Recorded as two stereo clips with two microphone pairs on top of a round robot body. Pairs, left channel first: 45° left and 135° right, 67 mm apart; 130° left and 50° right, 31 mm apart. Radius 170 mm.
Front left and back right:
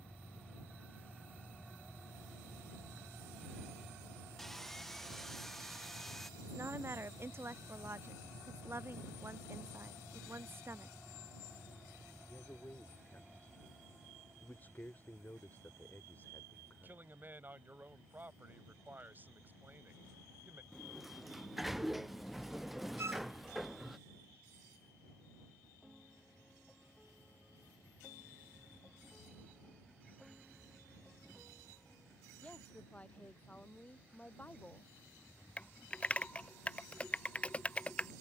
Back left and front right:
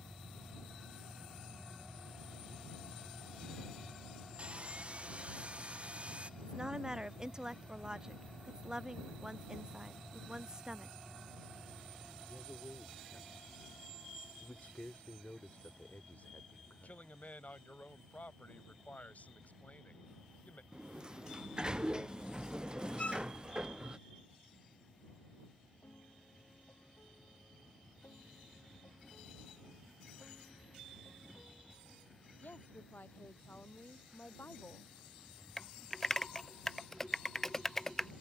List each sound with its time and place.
4.4 s sawing: 30° right
6.4 s a woman speaking: 95° right
12.3 s a man speaking: 105° left
16.8 s a man speaking: 165° left
20.7 s a sliding door: 35° right
23.0 s a violin: straight behind
25.8 s a piano: 140° left
32.4 s a woman speaking: 120° left
35.6 s typing on a keyboard: 65° left